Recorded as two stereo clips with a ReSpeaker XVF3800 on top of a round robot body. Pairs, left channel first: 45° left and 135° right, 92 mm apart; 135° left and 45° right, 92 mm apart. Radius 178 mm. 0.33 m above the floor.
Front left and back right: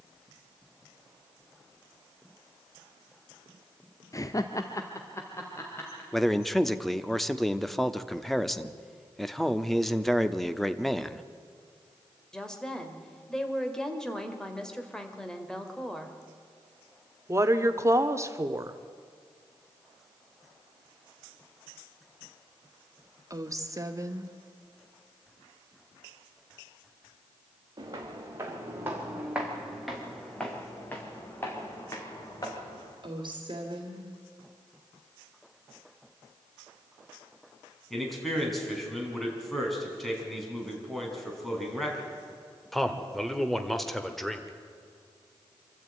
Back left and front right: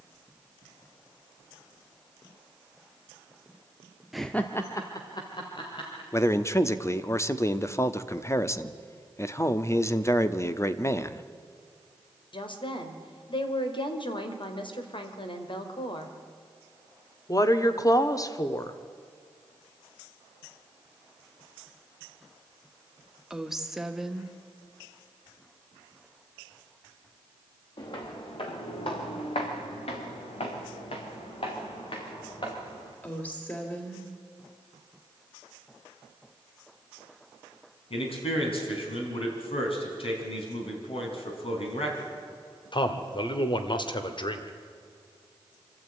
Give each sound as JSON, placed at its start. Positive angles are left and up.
{"t": 4.1, "sound": "laughter", "azimuth_deg": 40, "distance_m": 1.1}
{"t": 6.1, "sound": "a man speaking", "azimuth_deg": 130, "distance_m": 1.0}
{"t": 12.3, "sound": "a woman speaking", "azimuth_deg": 130, "distance_m": 2.0}
{"t": 17.3, "sound": "a woman speaking", "azimuth_deg": 175, "distance_m": 1.3}
{"t": 23.3, "sound": "a woman speaking", "azimuth_deg": -130, "distance_m": 1.6}
{"t": 27.8, "sound": "footsteps", "azimuth_deg": 175, "distance_m": 3.5}
{"t": 33.0, "sound": "a woman speaking", "azimuth_deg": -155, "distance_m": 1.9}
{"t": 37.9, "sound": "a man speaking", "azimuth_deg": 135, "distance_m": 4.5}
{"t": 42.7, "sound": "a man speaking", "azimuth_deg": 135, "distance_m": 1.7}